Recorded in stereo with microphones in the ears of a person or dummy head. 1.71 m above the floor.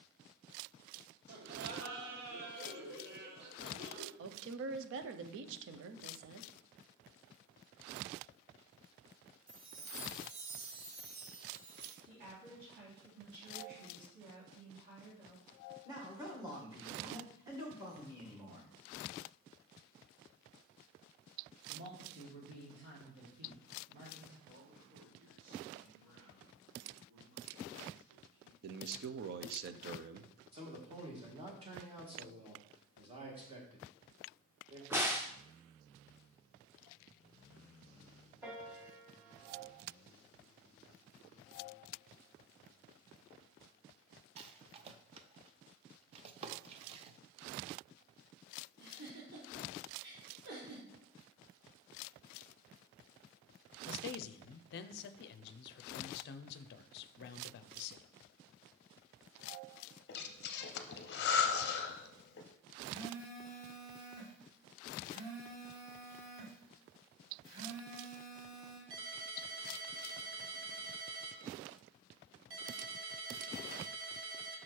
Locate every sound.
1.3 s laughter: 55° right (ahead or behind), 2 m
4.2 s a woman speaking: 75° right (ahead or behind), 0.7 m
9.5 s a chime: 70° right (ahead or behind), 1.2 m
12.1 s a woman speaking: 50° right (ahead or behind), 3.5 m
15.8 s a man speaking: 15° right (ahead or behind), 1.8 m
21.7 s a man speaking: 50° right (ahead or behind), 1.6 m
24.5 s a man speaking: 80° right, 4 m
28.6 s a man speaking: 60° right (ahead or behind), 0.6 m
30.5 s a man speaking: 25° right (ahead or behind), 1.4 m
34.9 s a crack: 10° right (ahead or behind), 0.8 m
38.4 s a piano: 5° right (ahead or behind), 2 m
44.4 s a rattle: 35° right (ahead or behind), 0.5 m
48.8 s a giggle: 70° right (ahead or behind), 4.5 m
53.9 s a man speaking: 55° left (ahead or behind), 0.5 m
60.1 s breathing: 60° left (ahead or behind), 0.6 m
62.8 s a phone buzzing: 20° right (ahead or behind), 1.9 m
68.9 s a ringtone: 65° right (ahead or behind), 1.4 m